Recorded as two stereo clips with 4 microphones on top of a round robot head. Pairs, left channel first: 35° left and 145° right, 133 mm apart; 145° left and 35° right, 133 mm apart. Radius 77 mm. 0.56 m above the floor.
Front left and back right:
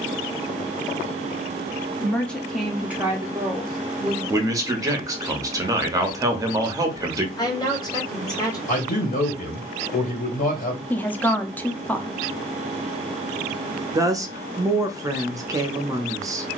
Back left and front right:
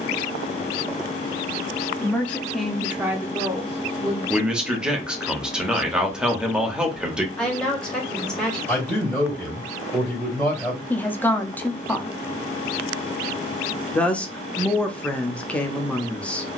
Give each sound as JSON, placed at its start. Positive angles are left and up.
{"t": 2.0, "sound": "a woman speaking", "azimuth_deg": 90, "distance_m": 0.9}
{"t": 4.3, "sound": "a man speaking", "azimuth_deg": -115, "distance_m": 0.9}
{"t": 7.4, "sound": "a woman speaking", "azimuth_deg": 65, "distance_m": 1.3}
{"t": 8.7, "sound": "a man speaking", "azimuth_deg": 60, "distance_m": 1.9}
{"t": 10.9, "sound": "a woman speaking", "azimuth_deg": 90, "distance_m": 0.6}
{"t": 13.9, "sound": "a woman speaking", "azimuth_deg": -150, "distance_m": 0.7}